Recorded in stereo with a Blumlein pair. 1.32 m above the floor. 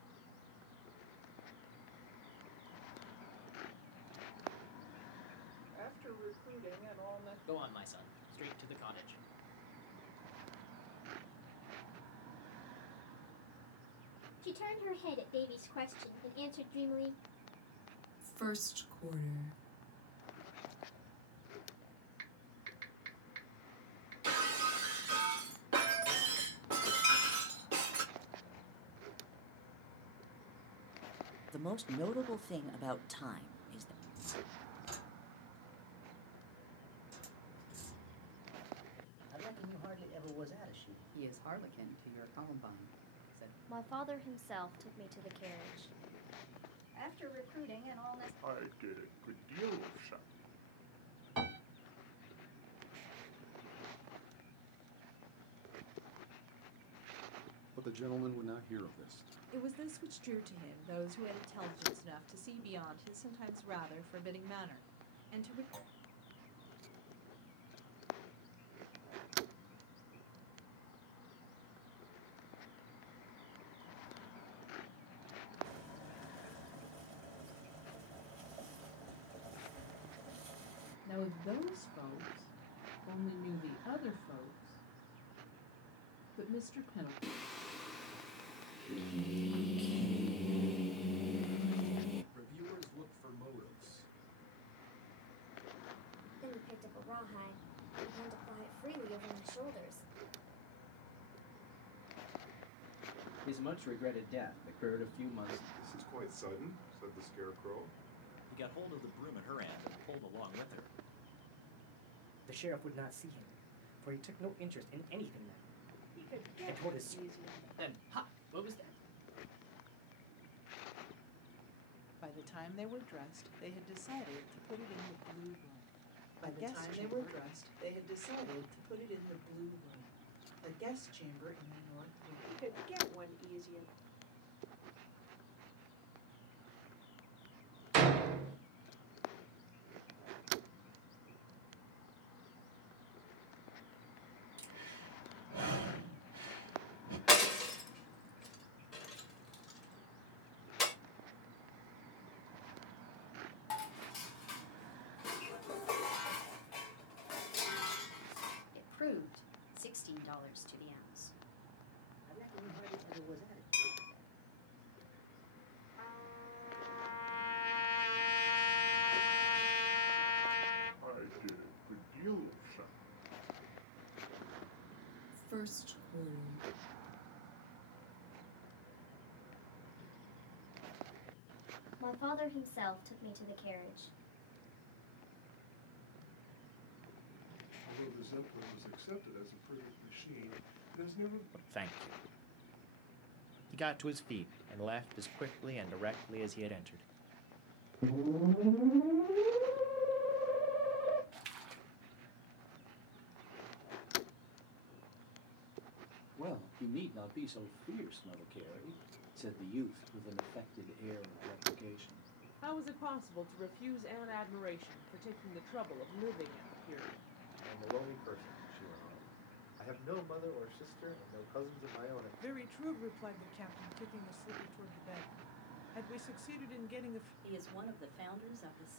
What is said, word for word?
After recruiting and all that... Go on, my son. Straight to the cottage. She turned her head at Davy's question and answered dreamily, First quarter. The most notable thing about time is that... I reckon you hardly ever was at a shoot. He is Harlequin to your Columbine, said... My father himself took me to the carriage. After recruiting and all that... I did a good deal of shopping. But the gentleman would not hear of this. It was this which drew to him those who had intelligence enough to see beyond his sometimes rather forbidding manner, and to... Rec- Now, if those folks only knew the other folks, but Mister Pendleton... Reviewers look for motives. Then he picked up a rawhide and began to fly it freely over my shoulders. His much regretted death occurred a few months... This is quite sudden, said the Scarecrow. He got hold of the broom in her hand and pulled along with her. The sheriff would not see him, for he took no interest in anything then. He could get told his easier. Then, ha! What was that? By the time they were dressed, they had decided to put it in the blue room. By the time they were dressed, they had decided to put it in the blue room. A guest chamber in the north wing. You could get one easier. Proved sixteen dollars to the ounce. I reckon you hardly ever was at it. I did a good deal of shopping. First quarter. My father himself took me to the carriage. Although the Zeppelin was accepted as a perfect machine, it has never... Thank you. He got to his feet and left as quickly and directly as he had entered. Well, you need not be so fierce, Mother Carey, said the youth with an affected air of deprecation. How is it possible to refuse Anne admiration for taking the trouble of living at the period? I'm a lonely person, she went on. I have no mother or sister and no cousins of my own. Very true, replied the captain, kicking a slipper toward the bed. Had we succeeded in getting a... F- he is one of the founders of the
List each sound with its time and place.
5.7 s a woman speaking: 35° right, 1.9 m
7.5 s a man speaking: 60° left, 0.6 m
14.4 s a woman speaking: 60° left, 0.5 m
18.2 s a woman speaking: 30° right, 2 m
22.2 s typing on a keyboard: 50° right, 1.9 m
24.2 s breaking glass: 55° right, 1.4 m
27.0 s a bell: 30° right, 1.9 m
31.5 s a man speaking: straight ahead, 0.5 m
34.0 s a cupboard door: 40° right, 2 m
39.3 s a man speaking: 35° right, 2.0 m
41.1 s a man speaking: 60° right, 0.6 m
43.7 s a woman speaking: 10° right, 0.7 m
46.9 s a woman speaking: 35° right, 2 m
48.4 s a man speaking: 50° right, 0.6 m
51.4 s a piano: 30° right, 2 m
57.8 s a man speaking: 35° right, 0.6 m
59.5 s a woman speaking: 45° right, 0.5 m
65.7 s a clunk: 15° right, 0.8 m
75.6 s boiling: 35° right, 2 m
81.0 s a woman speaking: 45° left, 0.7 m
87.2 s singing: 5° left, 0.5 m
92.3 s a man speaking: 35° right, 2 m
96.4 s a woman speaking: 10° right, 1.4 m
103.5 s a man speaking: 40° left, 0.8 m
105.8 s a man speaking: 35° right, 1.6 m
108.5 s a man speaking: 55° left, 0.7 m
112.5 s a man speaking: 45° right, 0.9 m
116.2 s a woman speaking: 45° right, 0.9 m
117.8 s a man speaking: 50° right, 1.1 m
122.2 s a woman speaking: 20° left, 0.7 m
126.4 s a woman speaking: 35° right, 1.8 m
132.5 s a woman speaking: 30° right, 1.2 m
137.9 s a door slam: 40° right, 0.6 m
144.6 s breathing: 65° right, 1.7 m
147.3 s breaking glass: 10° left, 1.3 m
153.7 s dishes clattering: 35° left, 0.8 m
158.8 s a woman speaking: 65° left, 0.7 m
162.3 s a man speaking: 30° right, 1.4 m
163.7 s a bell: 70° left, 0.6 m
166.0 s a trumpet: 60° left, 1.4 m
171.0 s a man speaking: 70° right, 1.1 m
175.3 s a woman speaking: 50° right, 1.4 m
182.0 s a woman speaking: 70° left, 1.0 m
187.9 s a man speaking: 65° left, 0.9 m
191.5 s a man speaking: 15° right, 0.5 m
198.0 s a whoosh: 10° right, 0.8 m
201.3 s a splash: 30° right, 0.6 m
206.4 s a man speaking: 5° left, 1.0 m
212.6 s a woman speaking: 35° left, 0.5 m
217.7 s a man speaking: 45° left, 1.2 m
222.4 s a woman speaking: 15° left, 0.7 m
227.4 s a woman speaking: 30° right, 1.5 m